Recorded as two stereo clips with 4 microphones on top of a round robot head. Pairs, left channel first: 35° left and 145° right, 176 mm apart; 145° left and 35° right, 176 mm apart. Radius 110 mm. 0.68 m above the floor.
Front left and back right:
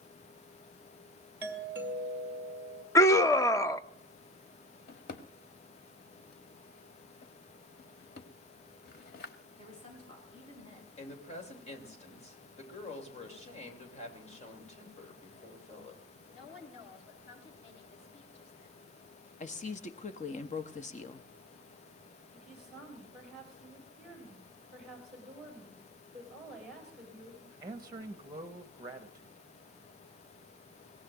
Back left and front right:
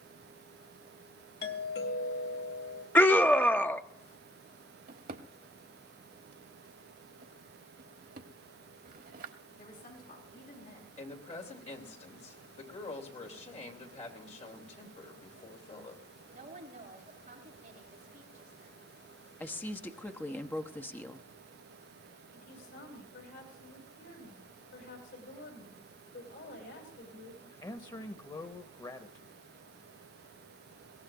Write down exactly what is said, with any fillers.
In the present instance, the girls were ashamed of having shown temper before Philip. No one knows what prompted Minnie to speak just then. I seized it quickly and broke the seal. If you saw me, perhaps you would fear me, perhaps adore me. But all I ask of you... Answering glow of gratitude.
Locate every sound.
1.4 s a doorbell: 140° left, 1.9 m
3.0 s a scream: 80° left, 0.7 m
4.9 s a drawer: 5° left, 0.8 m
9.6 s a woman speaking: 100° left, 7 m
11.0 s a woman speaking: 90° left, 3 m
16.3 s a woman speaking: 20° left, 8 m
19.4 s a woman speaking: 65° left, 0.9 m
22.3 s a woman speaking: 130° left, 5.5 m
27.4 s a man speaking: 175° left, 1.1 m